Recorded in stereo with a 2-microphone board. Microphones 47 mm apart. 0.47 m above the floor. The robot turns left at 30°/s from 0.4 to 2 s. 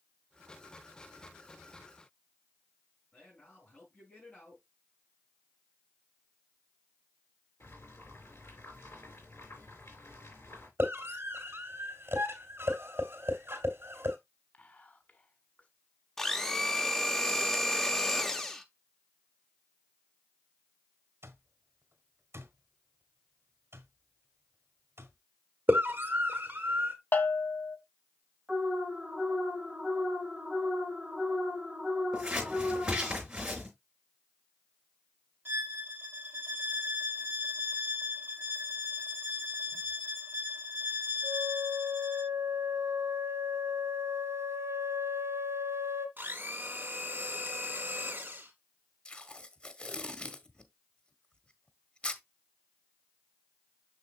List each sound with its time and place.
3.1 s a man speaking: 40° left (ahead or behind), 4.5 m
7.6 s boiling: 80° left, 4 m
10.8 s a scream: 50° right (ahead or behind), 3 m
14.5 s whispering: 35° left (ahead or behind), 1.6 m
16.2 s a blender: 10° left (ahead or behind), 0.7 m
21.2 s an alarm clock: 65° right (ahead or behind), 1.4 m
25.7 s a scream: 45° right (ahead or behind), 1.3 m
27.1 s a bell: 45° left (ahead or behind), 0.6 m
28.5 s an alarm: 10° right (ahead or behind), 4 m
32.1 s scissors: 10° right (ahead or behind), 5 m
35.5 s a violin: 50° right (ahead or behind), 2 m
41.2 s a flute: 80° right, 1.3 m
46.2 s a blender: 40° right (ahead or behind), 2 m
49.0 s tape being pulled: 25° left (ahead or behind), 0.8 m